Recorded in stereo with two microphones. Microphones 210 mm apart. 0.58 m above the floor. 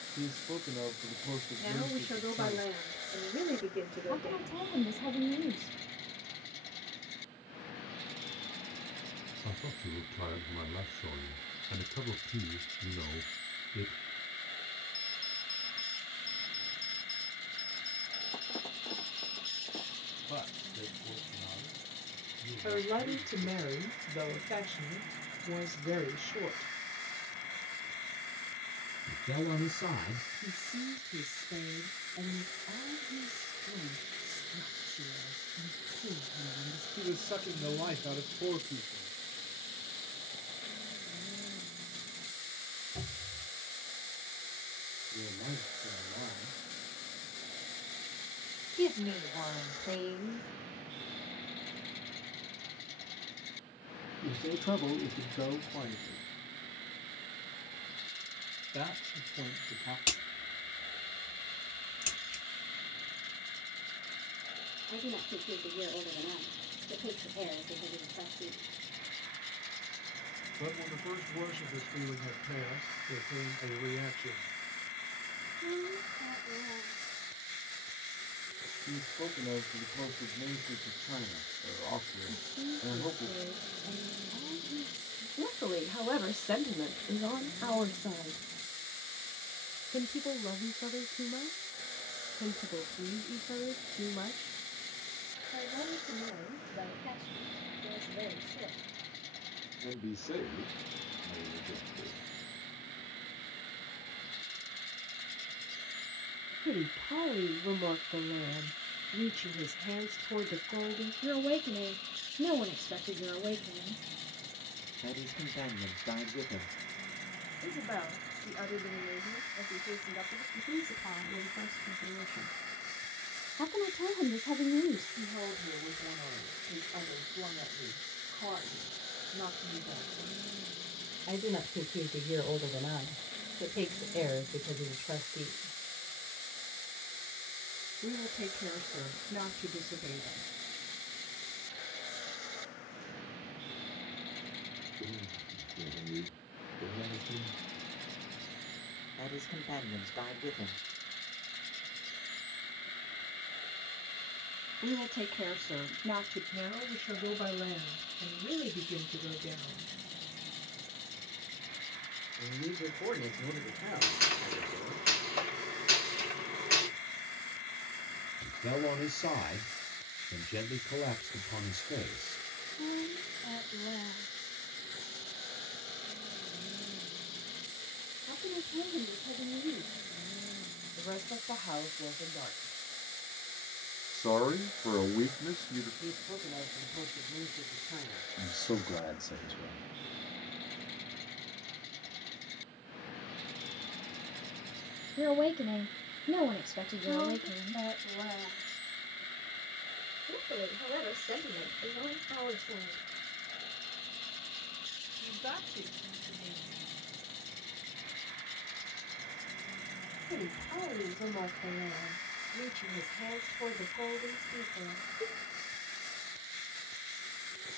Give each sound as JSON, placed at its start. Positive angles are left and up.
{"t": 0.2, "sound": "a man speaking", "side_deg": -15, "distance_m": 0.8}
{"t": 1.6, "sound": "a woman speaking", "side_deg": -55, "distance_m": 1.9}
{"t": 4.1, "sound": "a woman speaking", "side_deg": 15, "distance_m": 1.0}
{"t": 9.4, "sound": "a man speaking", "side_deg": 35, "distance_m": 1.2}
{"t": 14.9, "sound": "an alarm clock", "side_deg": 25, "distance_m": 0.5}
{"t": 20.3, "sound": "a man speaking", "side_deg": 35, "distance_m": 1.4}
{"t": 22.6, "sound": "a woman speaking", "side_deg": -35, "distance_m": 0.9}
{"t": 29.1, "sound": "a man speaking", "side_deg": 50, "distance_m": 1.2}
{"t": 30.4, "sound": "a woman speaking", "side_deg": -50, "distance_m": 1.1}
{"t": 37.0, "sound": "a man speaking", "side_deg": -25, "distance_m": 0.8}
{"t": 43.0, "sound": "a cupboard door", "side_deg": -50, "distance_m": 1.6}
{"t": 45.1, "sound": "a man speaking", "side_deg": -55, "distance_m": 0.9}
{"t": 48.8, "sound": "a woman speaking", "side_deg": 5, "distance_m": 1.5}
{"t": 54.2, "sound": "a man speaking", "side_deg": 20, "distance_m": 0.8}
{"t": 58.7, "sound": "a man speaking", "side_deg": -40, "distance_m": 1.0}
{"t": 60.1, "sound": "a crack", "side_deg": 35, "distance_m": 1.0}
{"t": 64.9, "sound": "a woman speaking", "side_deg": -55, "distance_m": 1.8}
{"t": 70.6, "sound": "a man speaking", "side_deg": -30, "distance_m": 1.2}
{"t": 75.6, "sound": "a woman speaking", "side_deg": -55, "distance_m": 1.3}
{"t": 78.9, "sound": "a man speaking", "side_deg": 15, "distance_m": 1.1}
{"t": 82.3, "sound": "a woman speaking", "side_deg": -40, "distance_m": 0.9}
{"t": 85.4, "sound": "a woman speaking", "side_deg": 5, "distance_m": 1.0}
{"t": 89.9, "sound": "a woman speaking", "side_deg": 20, "distance_m": 0.6}
{"t": 95.5, "sound": "a woman speaking", "side_deg": -40, "distance_m": 1.0}
{"t": 99.8, "sound": "a man speaking", "side_deg": 30, "distance_m": 0.8}
{"t": 106.7, "sound": "a woman speaking", "side_deg": -35, "distance_m": 0.8}
{"t": 111.2, "sound": "a woman speaking", "side_deg": -25, "distance_m": 0.7}
{"t": 115.0, "sound": "a man speaking", "side_deg": 35, "distance_m": 0.7}
{"t": 117.6, "sound": "a woman speaking", "side_deg": 10, "distance_m": 0.9}
{"t": 120.5, "sound": "a woman speaking", "side_deg": 10, "distance_m": 1.9}
{"t": 123.6, "sound": "a woman speaking", "side_deg": 20, "distance_m": 0.6}
{"t": 125.2, "sound": "a woman speaking", "side_deg": -55, "distance_m": 1.5}
{"t": 131.3, "sound": "a woman speaking", "side_deg": -35, "distance_m": 1.4}
{"t": 138.0, "sound": "a woman speaking", "side_deg": -45, "distance_m": 2.5}
{"t": 145.0, "sound": "a man speaking", "side_deg": -40, "distance_m": 1.0}
{"t": 149.2, "sound": "a man speaking", "side_deg": 15, "distance_m": 1.0}
{"t": 154.8, "sound": "a woman speaking", "side_deg": -25, "distance_m": 0.7}
{"t": 156.5, "sound": "a woman speaking", "side_deg": -50, "distance_m": 2.0}
{"t": 162.4, "sound": "a man speaking", "side_deg": -20, "distance_m": 1.6}
{"t": 164.0, "sound": "a gunshot", "side_deg": -45, "distance_m": 1.6}
{"t": 168.4, "sound": "a man speaking", "side_deg": 45, "distance_m": 1.1}
{"t": 172.8, "sound": "a woman speaking", "side_deg": 45, "distance_m": 1.0}
{"t": 178.3, "sound": "a woman speaking", "side_deg": -45, "distance_m": 1.4}
{"t": 181.0, "sound": "a woman speaking", "side_deg": 30, "distance_m": 1.2}
{"t": 184.1, "sound": "a man speaking", "side_deg": 20, "distance_m": 0.6}
{"t": 186.0, "sound": "a man speaking", "side_deg": 10, "distance_m": 1.7}
{"t": 188.4, "sound": "a man speaking", "side_deg": 20, "distance_m": 0.6}
{"t": 195.2, "sound": "a woman speaking", "side_deg": -20, "distance_m": 0.7}
{"t": 197.1, "sound": "a woman speaking", "side_deg": 15, "distance_m": 1.2}
{"t": 200.3, "sound": "a woman speaking", "side_deg": -55, "distance_m": 2.0}
{"t": 205.2, "sound": "a woman speaking", "side_deg": -45, "distance_m": 1.1}
{"t": 210.3, "sound": "a woman speaking", "side_deg": 10, "distance_m": 1.7}
{"t": 215.2, "sound": "a cowbell", "side_deg": -30, "distance_m": 1.3}